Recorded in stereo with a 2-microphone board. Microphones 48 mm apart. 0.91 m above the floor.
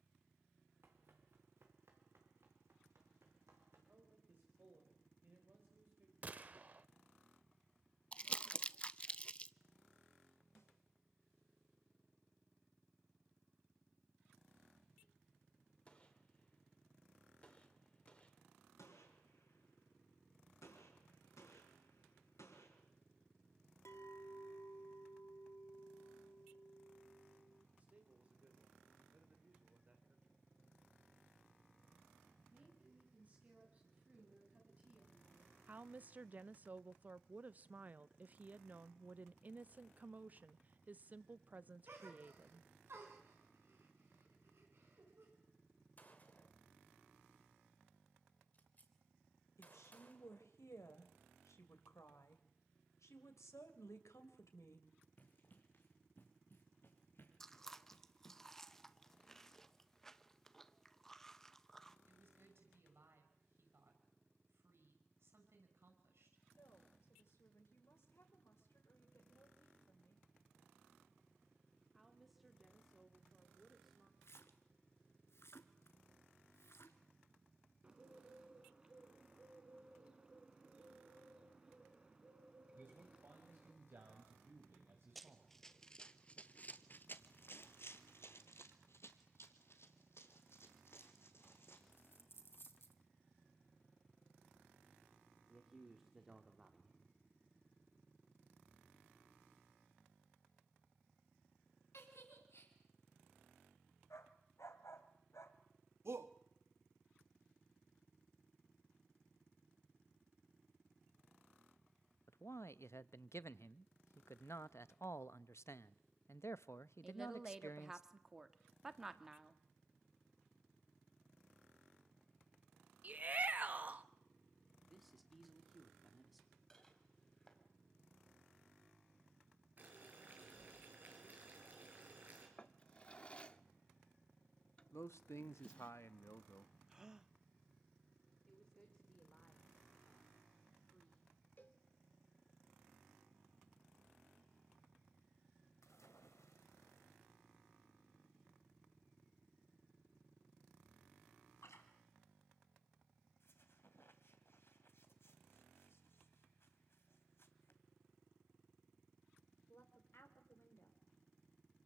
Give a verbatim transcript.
How Mister Dennis Oglethorpe would have smiled if he had known what an innocent commotion his simple presence created. If she were here, she would cry. She would certainly comfort me. Something accomplished. No, said the servant, you must have a mustard or you get no meat from me. How Mister Dennis Oglethorpe would have smiled. This one finally came down to moving as the song. We accused the dog of robbing him. Oh! But why it had been given him, he could not at all understand, and therefore he did not experience... A little later, perhaps in court, but not now. Yeah! This is easily cured by medicine. Most things is high in Millville. It was good to be alive. Free. Look out of the window.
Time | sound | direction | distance
0.8 | running footsteps | 50° right (ahead or behind) | 3.5 m
3.9 | a man speaking | 45° right (ahead or behind) | 4.5 m
6.2 | a gunshot | 30° right (ahead or behind) | 0.8 m
8.1 | crumpling | 25° left (ahead or behind) | 0.6 m
10.6 | a snare drum | 75° left (ahead or behind) | 6 m
15.9 | a gunshot | 25° left (ahead or behind) | 2 m
18.8 | a gunshot | 85° left | 5 m
23.9 | a clink | 65° left (ahead or behind) | 0.6 m
27.8 | a man speaking | 30° right (ahead or behind) | 3.5 m
32.5 | a woman speaking | 30° right (ahead or behind) | 7.5 m
35.7 | a woman speaking | 35° right (ahead or behind) | 0.7 m
41.9 | a gasp | 55° right (ahead or behind) | 5.5 m
46.0 | a gunshot | 35° left (ahead or behind) | 3 m
49.6 | a woman speaking | 85° left | 3.5 m
55.2 | running footsteps | 40° left (ahead or behind) | 4 m
57.4 | chewing | 10° left (ahead or behind) | 0.9 m
62.1 | a woman speaking | 60° right (ahead or behind) | 7.5 m
66.5 | a woman speaking | 70° left (ahead or behind) | 4 m
71.9 | a woman speaking | 5° right (ahead or behind) | 2 m
74.2 | a splash | 60° left (ahead or behind) | 1.9 m
77.8 | a bird | 20° right (ahead or behind) | 1.9 m
82.7 | a man speaking | 50° right (ahead or behind) | 4.5 m
85.2 | running footsteps | centre (ahead or behind) | 1.5 m
91.9 | a dropped coin | 50° left (ahead or behind) | 2 m
95.5 | a man speaking | 5° right (ahead or behind) | 2 m
101.9 | a giggle | 60° left (ahead or behind) | 5.5 m
104.1 | a dog barking | 80° left | 2.5 m
106.0 | a shout | 60° right (ahead or behind) | 1.7 m
112.3 | a man speaking | 65° left (ahead or behind) | 0.7 m
117.0 | a woman speaking | 10° right (ahead or behind) | 1.8 m
123.0 | a shout | 35° right (ahead or behind) | 1.3 m
124.9 | a man speaking | centre (ahead or behind) | 2.5 m
126.7 | dishes clattering | 10° left (ahead or behind) | 4 m
129.8 | boiling | 40° right (ahead or behind) | 4.5 m
132.6 | a drawer | 25° left (ahead or behind) | 0.7 m
134.9 | a man speaking | 65° left (ahead or behind) | 1.1 m
136.9 | a gasp | 15° right (ahead or behind) | 0.6 m
138.5 | a woman speaking | 20° left (ahead or behind) | 2.5 m
141.6 | a cowbell | 40° left (ahead or behind) | 1.6 m
145.8 | a splash | 80° left | 1.8 m
151.6 | chewing | 70° left (ahead or behind) | 4 m
153.4 | a squeak | 55° left (ahead or behind) | 1.8 m
159.7 | a woman speaking | 65° left (ahead or behind) | 4 m